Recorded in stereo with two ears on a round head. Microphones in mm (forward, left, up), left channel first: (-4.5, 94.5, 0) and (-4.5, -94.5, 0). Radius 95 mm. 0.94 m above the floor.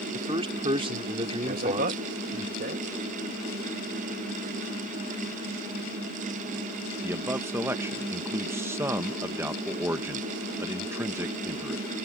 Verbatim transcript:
The first person in the dream thoughts. Okay. The above selection includes some of doubtful origin, but intrinsic in root.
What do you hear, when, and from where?
0.1 s a man speaking: 25° right (ahead or behind)
1.5 s a man speaking: 45° right (ahead or behind)
7.0 s a man speaking: 10° right (ahead or behind)